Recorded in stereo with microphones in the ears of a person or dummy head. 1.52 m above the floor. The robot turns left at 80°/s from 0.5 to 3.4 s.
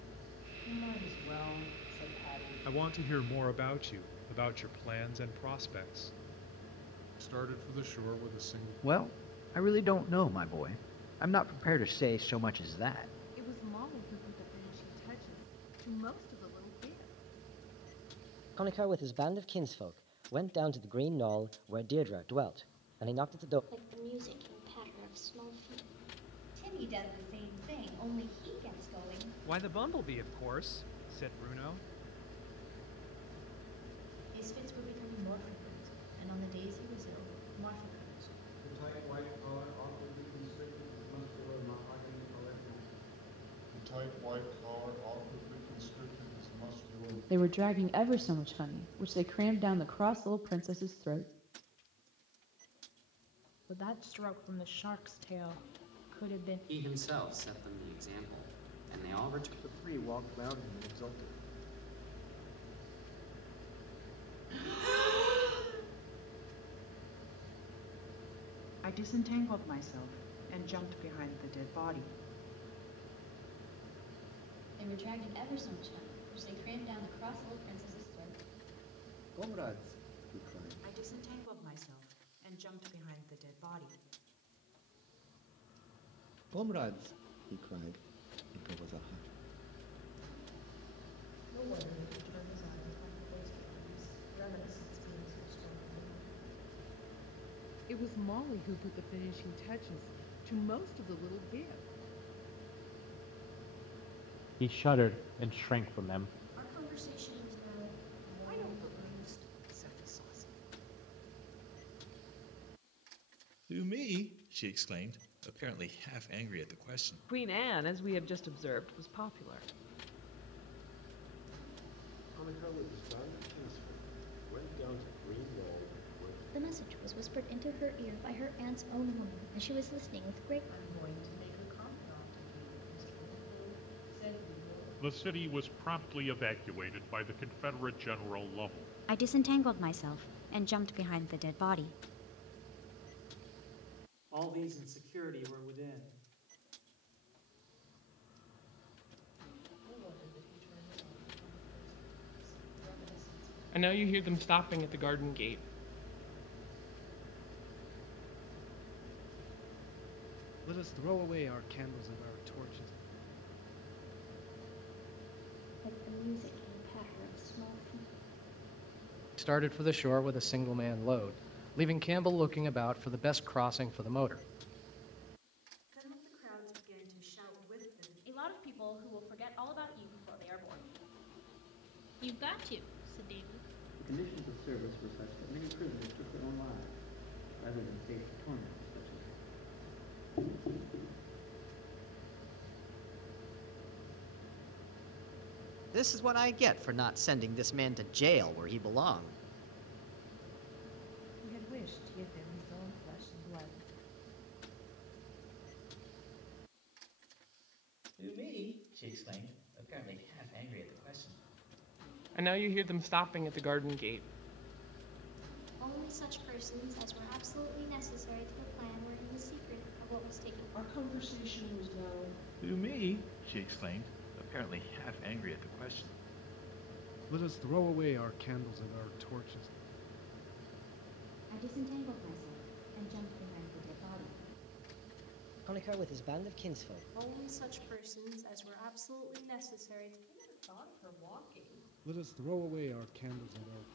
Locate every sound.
0.7 s a woman speaking: 155° left, 8.5 m; by 2.5 s 5° left, 8.5 m
2.6 s a man speaking: 120° left, 1.2 m; by 6.1 s 60° left, 1.2 m
7.2 s a man speaking: 90° right, 1.2 m
8.8 s a man speaking: 20° left (ahead or behind), 0.7 m
13.4 s a woman speaking: 80° left, 2 m
18.6 s a man speaking: 25° right (ahead or behind), 0.5 m
23.7 s a woman speaking: 30° right (ahead or behind), 4.5 m
26.6 s a woman speaking: 35° right (ahead or behind), 9 m
29.4 s a man speaking: 70° left (ahead or behind), 0.8 m
34.3 s a woman speaking: 85° right, 6.5 m
38.6 s a man speaking: 80° left, 7.5 m
43.7 s a man speaking: 25° right (ahead or behind), 7.5 m
47.3 s a woman speaking: 25° right (ahead or behind), 1.0 m
53.7 s a woman speaking: 60° left (ahead or behind), 1.8 m
56.7 s a man speaking: 75° right (ahead or behind), 4.5 m
59.6 s a man speaking: 20° left (ahead or behind), 2.5 m
64.5 s a gasp: 90° right, 6.5 m
68.8 s a woman speaking: 60° left (ahead or behind), 2.5 m
74.8 s a woman speaking: 30° right (ahead or behind), 9.5 m
79.3 s a man speaking: 20° right (ahead or behind), 3.5 m
80.8 s a woman speaking: 85° right, 4.5 m
86.5 s a man speaking: 40° right (ahead or behind), 1.7 m
91.5 s a woman speaking: 80° left, 5.5 m
97.9 s a woman speaking: 50° left (ahead or behind), 0.8 m
104.6 s a man speaking: 30° left (ahead or behind), 0.7 m
106.6 s a woman speaking: 80° right, 9.5 m
108.5 s a woman speaking: 80° right, 4.5 m
113.7 s a man speaking: 55° right (ahead or behind), 1.3 m
117.3 s a woman speaking: 30° left (ahead or behind), 0.8 m
122.4 s a man speaking: 85° left, 4 m
126.5 s a woman speaking: 50° right (ahead or behind), 3.5 m
130.7 s a woman speaking: 80° left, 9 m
135.0 s a man speaking: centre (ahead or behind), 0.8 m
139.1 s a woman speaking: 85° left, 0.7 m
144.3 s a man speaking: 60° right (ahead or behind), 3.5 m
149.9 s a woman speaking: 10° left (ahead or behind), 9 m
153.7 s a woman speaking: 45° left (ahead or behind), 1.3 m
160.7 s a man speaking: 70° left (ahead or behind), 0.8 m
165.8 s a woman speaking: 50° left (ahead or behind), 3.5 m
169.4 s a man speaking: 5° right (ahead or behind), 0.8 m
175.9 s a woman speaking: 90° right, 9 m
178.2 s a woman speaking: 65° left (ahead or behind), 4 m
182.2 s a woman speaking: 45° left (ahead or behind), 2.5 m
184.0 s a man speaking: 65° left (ahead or behind), 4 m
190.4 s knocking: 35° left (ahead or behind), 3.5 m
195.9 s a man speaking: 75° right (ahead or behind), 0.8 m
201.4 s a woman speaking: 10° left (ahead or behind), 2 m
208.2 s a man speaking: 15° right (ahead or behind), 9 m
212.3 s a woman speaking: 15° right (ahead or behind), 1.0 m
215.8 s a woman speaking: 75° right (ahead or behind), 5 m
220.7 s a woman speaking: 30° left (ahead or behind), 4 m
222.6 s a man speaking: 10° left (ahead or behind), 1.6 m
227.3 s a man speaking: 70° left (ahead or behind), 0.6 m
231.5 s a woman speaking: 35° right (ahead or behind), 3.5 m
235.7 s a man speaking: 45° right (ahead or behind), 0.9 m
237.2 s a woman speaking: 70° right (ahead or behind), 3.5 m
240.3 s a woman speaking: 30° left (ahead or behind), 8.5 m
242.1 s a man speaking: 30° right (ahead or behind), 0.7 m